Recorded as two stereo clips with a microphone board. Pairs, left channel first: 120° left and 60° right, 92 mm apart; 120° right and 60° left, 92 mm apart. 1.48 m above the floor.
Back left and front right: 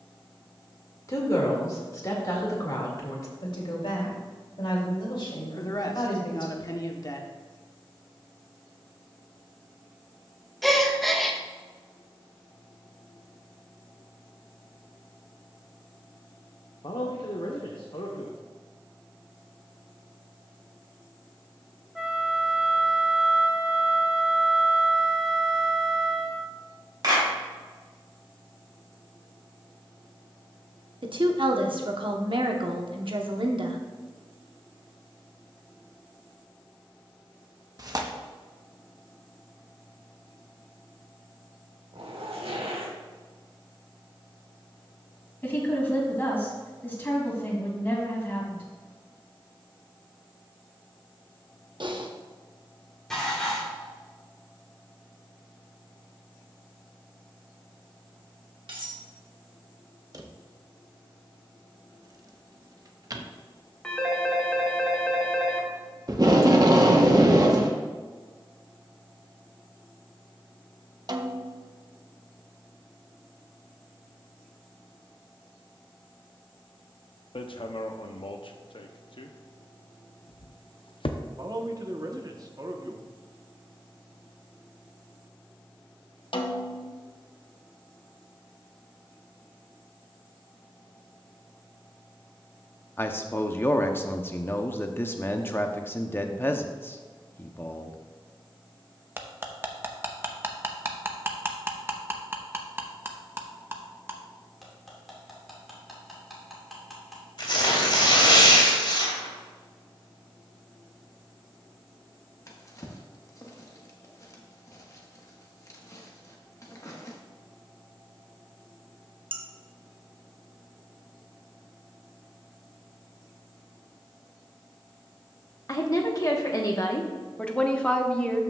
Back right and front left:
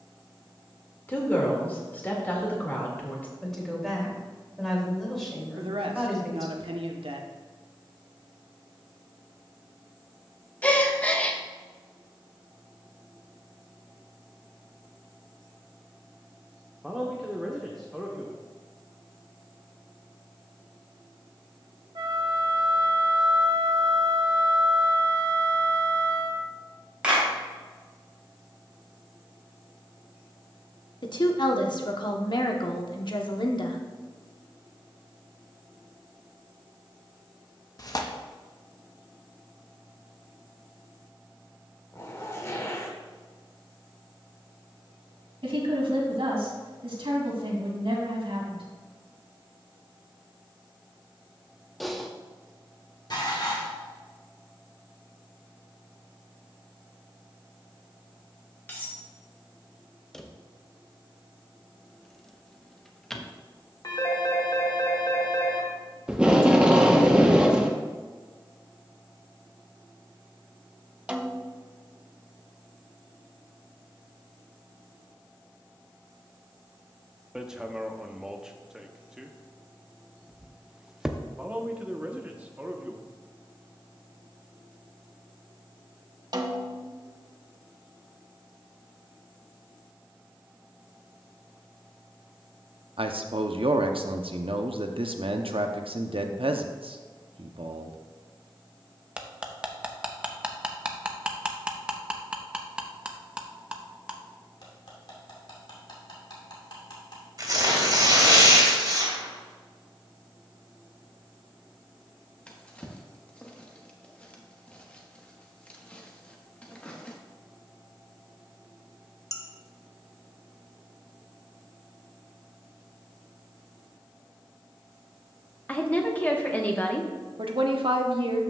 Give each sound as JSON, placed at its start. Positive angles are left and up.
{"t": 1.1, "sound": "a woman speaking", "azimuth_deg": 170, "distance_m": 2.0}
{"t": 3.4, "sound": "a woman speaking", "azimuth_deg": 155, "distance_m": 2.5}
{"t": 5.6, "sound": "a man speaking", "azimuth_deg": 70, "distance_m": 0.9}
{"t": 10.6, "sound": "a gasp", "azimuth_deg": -155, "distance_m": 0.7}
{"t": 16.8, "sound": "a man speaking", "azimuth_deg": 150, "distance_m": 0.9}
{"t": 21.9, "sound": "a flute", "azimuth_deg": 25, "distance_m": 0.8}
{"t": 27.0, "sound": "a clap", "azimuth_deg": -15, "distance_m": 3.0}
{"t": 31.0, "sound": "a woman speaking", "azimuth_deg": -85, "distance_m": 0.9}
{"t": 37.8, "sound": "tearing paper", "azimuth_deg": -90, "distance_m": 0.8}
{"t": 41.9, "sound": "a zipper", "azimuth_deg": -60, "distance_m": 1.2}
{"t": 45.4, "sound": "a woman speaking", "azimuth_deg": 50, "distance_m": 2.5}
{"t": 51.8, "sound": "typing on a keyboard", "azimuth_deg": -30, "distance_m": 0.8}
{"t": 53.1, "sound": "dishes clattering", "azimuth_deg": -155, "distance_m": 3.0}
{"t": 58.7, "sound": "cutlery clinking", "azimuth_deg": -55, "distance_m": 1.4}
{"t": 60.1, "sound": "a drawer", "azimuth_deg": -35, "distance_m": 0.8}
{"t": 63.8, "sound": "a phone ringing", "azimuth_deg": -160, "distance_m": 1.8}
{"t": 66.1, "sound": "tape being pulled", "azimuth_deg": -15, "distance_m": 0.9}
{"t": 71.1, "sound": "a snare drum", "azimuth_deg": -15, "distance_m": 0.6}
{"t": 77.3, "sound": "hammering", "azimuth_deg": 145, "distance_m": 0.6}
{"t": 81.4, "sound": "a man speaking", "azimuth_deg": -15, "distance_m": 0.9}
{"t": 86.3, "sound": "a snare drum", "azimuth_deg": 100, "distance_m": 0.8}
{"t": 93.0, "sound": "a man speaking", "azimuth_deg": 55, "distance_m": 0.7}
{"t": 99.2, "sound": "cutlery clinking", "azimuth_deg": -10, "distance_m": 0.8}
{"t": 104.6, "sound": "cutlery clinking", "azimuth_deg": -150, "distance_m": 2.5}
{"t": 107.4, "sound": "tearing paper", "azimuth_deg": 100, "distance_m": 2.5}
{"t": 112.5, "sound": "a drawer", "azimuth_deg": 165, "distance_m": 1.1}
{"t": 119.3, "sound": "dishes clattering", "azimuth_deg": -70, "distance_m": 0.9}
{"t": 125.7, "sound": "a woman speaking", "azimuth_deg": 170, "distance_m": 1.1}
{"t": 127.4, "sound": "a woman speaking", "azimuth_deg": 45, "distance_m": 0.9}